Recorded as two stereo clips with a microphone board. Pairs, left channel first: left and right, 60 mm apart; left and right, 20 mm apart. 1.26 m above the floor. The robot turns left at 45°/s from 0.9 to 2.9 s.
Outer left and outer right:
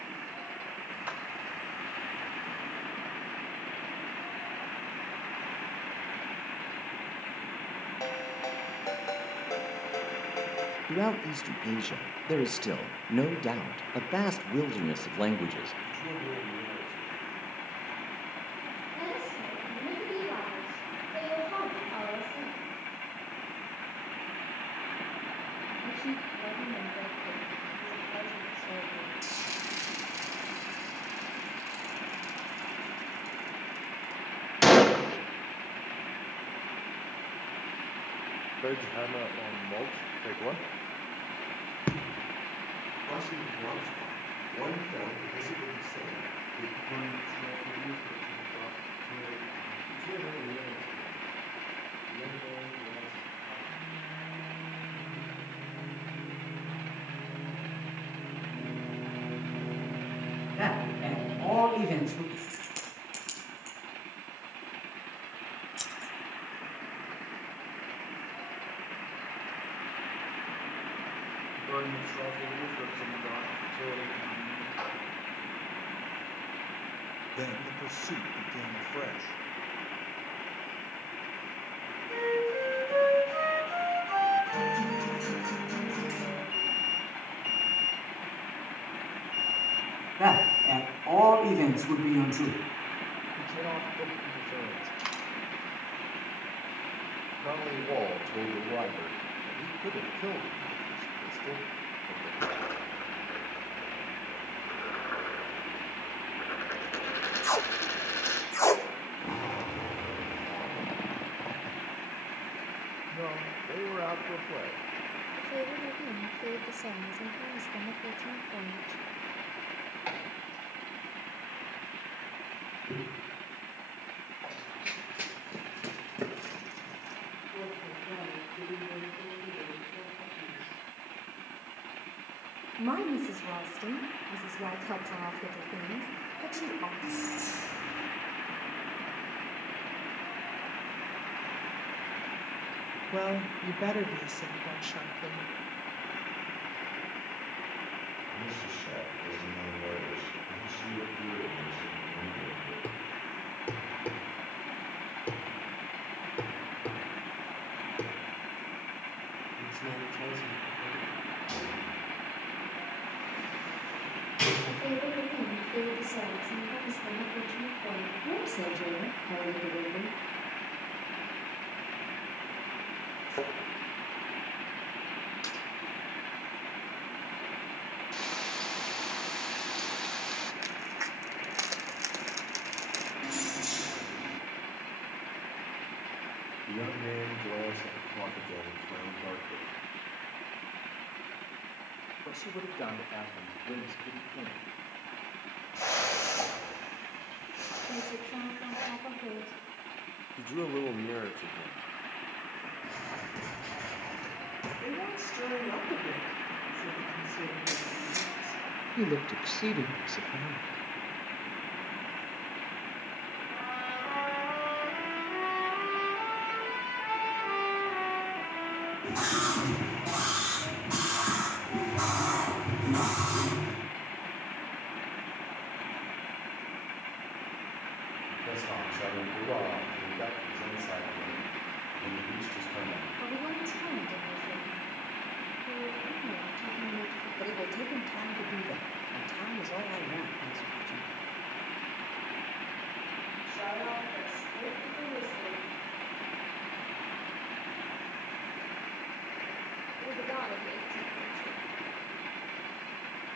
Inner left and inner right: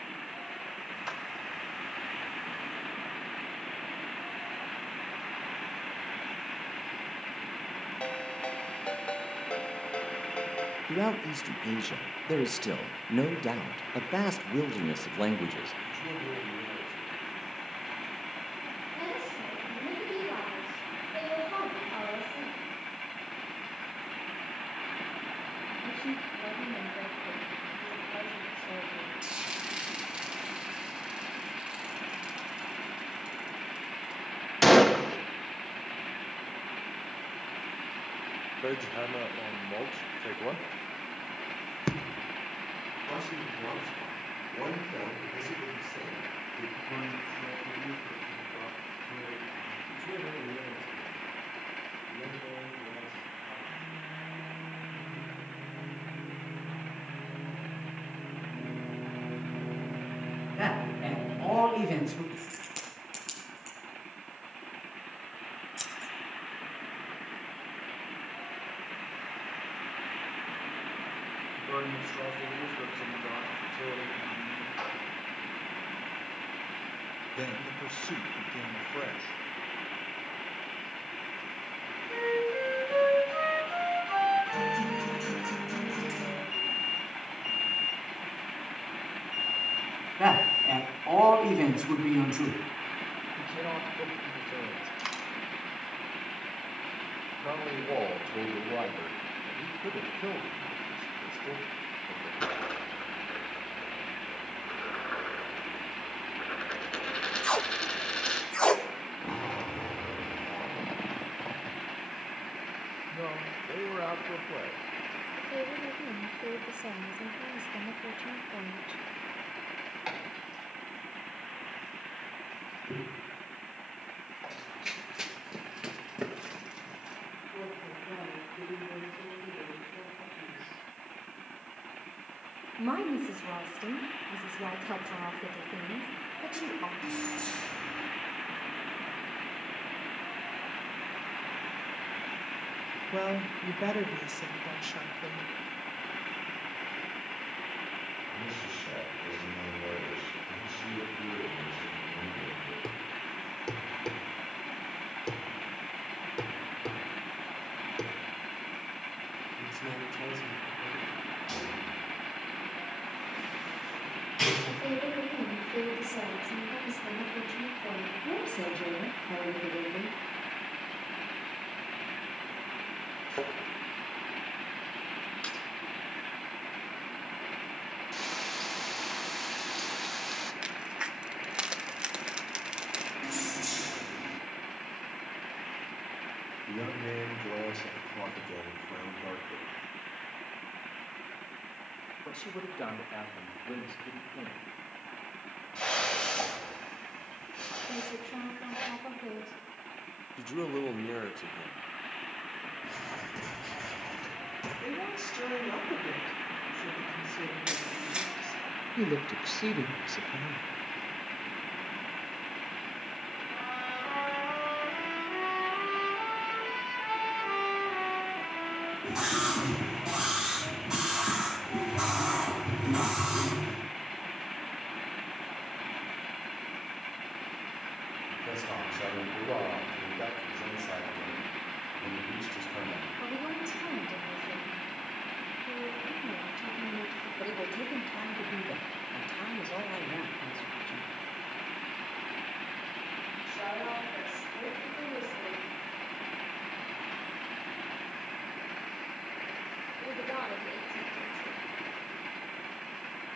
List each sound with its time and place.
1.1 s a clap: 30° right (ahead or behind), 1.5 m; by 1.2 s 35° right (ahead or behind), 1.5 m
8.0 s a ringtone: 70° left (ahead or behind), 0.7 m
10.9 s a man speaking: 10° left (ahead or behind), 0.6 m
15.8 s a man speaking: 5° right (ahead or behind), 6.5 m
18.9 s a woman speaking: 20° right (ahead or behind), 5 m
25.8 s a woman speaking: 90° left, 2.0 m
29.2 s frying: 60° right (ahead or behind), 2.0 m
34.6 s a gunshot: centre (ahead or behind), 0.7 m
38.6 s hammering: 25° left (ahead or behind), 0.8 m
43.1 s a man speaking: 10° right (ahead or behind), 4.5 m
46.8 s a man speaking: 80° left, 2.5 m
49.9 s a man speaking: 25° right (ahead or behind), 9.5 m
52.1 s a man speaking: 35° right (ahead or behind), 3.5 m
53.7 s singing: 10° right (ahead or behind), 8.5 m
60.6 s a man speaking: centre (ahead or behind), 8 m
62.3 s a crack: 5° left (ahead or behind), 5 m
65.8 s scissors: centre (ahead or behind), 1.6 m
71.6 s a man speaking: 25° right (ahead or behind), 3 m
74.8 s a clap: 20° right (ahead or behind), 7.5 m
77.3 s a man speaking: 60° left (ahead or behind), 0.9 m
82.1 s a flute: 60° right (ahead or behind), 2.5 m
84.5 s a guitar: centre (ahead or behind), 7.5 m
86.5 s an alarm: 20° right (ahead or behind), 3 m
90.2 s a man speaking: 55° right (ahead or behind), 2.5 m
93.4 s a woman speaking: 70° right (ahead or behind), 1.7 m
95.0 s a dropped coin: 15° right (ahead or behind), 1.7 m
97.4 s a man speaking: 60° right (ahead or behind), 2.0 m
102.4 s a dropped coin: 45° left (ahead or behind), 2 m
107.4 s tape being pulled: 55° left (ahead or behind), 0.6 m
109.2 s a zipper: 60° left (ahead or behind), 1.3 m
113.1 s a man speaking: 40° right (ahead or behind), 0.9 m
115.4 s a woman speaking: 70° right (ahead or behind), 0.7 m
120.1 s chopping: 30° right (ahead or behind), 4 m
124.5 s running footsteps: 15° right (ahead or behind), 1.2 m; by 127.3 s 55° right (ahead or behind), 2 m
127.4 s a woman speaking: 25° left (ahead or behind), 4.5 m
132.8 s a woman speaking: 65° right (ahead or behind), 2 m
137.0 s keys jangling: 50° left (ahead or behind), 1.6 m
143.1 s a woman speaking: 10° right (ahead or behind), 1.2 m
148.3 s a man speaking: 5° left (ahead or behind), 6 m
152.8 s a thud: 30° left (ahead or behind), 1.2 m
159.6 s a man speaking: 20° left (ahead or behind), 3 m
161.5 s a rattle: 10° left (ahead or behind), 7.5 m
164.7 s a woman speaking: centre (ahead or behind), 6.5 m
168.2 s a woman speaking: 70° left (ahead or behind), 2.5 m
173.3 s a thud: 50° left (ahead or behind), 1.9 m
175.4 s a snare drum: 80° left, 3.5 m
178.1 s frying: 10° left (ahead or behind), 0.8 m
180.6 s a crack: 60° right (ahead or behind), 0.7 m
183.2 s keys jangling: 5° right (ahead or behind), 1.0 m
186.7 s a man speaking: 35° left (ahead or behind), 2.5 m
192.2 s a man speaking: 80° left, 1.8 m
195.8 s a whoosh: 55° left (ahead or behind), 3 m
197.9 s a woman speaking: 20° left (ahead or behind), 4 m
200.4 s a man speaking: 35° left (ahead or behind), 0.8 m
202.8 s writing: 5° left (ahead or behind), 7 m
204.8 s a woman speaking: 40° left (ahead or behind), 3.5 m
207.7 s a camera shutter: 60° right (ahead or behind), 2.0 m
209.0 s a woman speaking: 10° left (ahead or behind), 0.8 m
213.5 s a trumpet: 15° right (ahead or behind), 9 m
219.0 s a scream: 20° right (ahead or behind), 3 m
228.3 s a man speaking: 10° left (ahead or behind), 5 m
233.2 s a woman speaking: 40° right (ahead or behind), 2.5 m
237.4 s a woman speaking: 70° left (ahead or behind), 1.6 m
243.5 s a woman speaking: 30° right (ahead or behind), 6.5 m
250.0 s a woman speaking: 25° left (ahead or behind), 1.9 m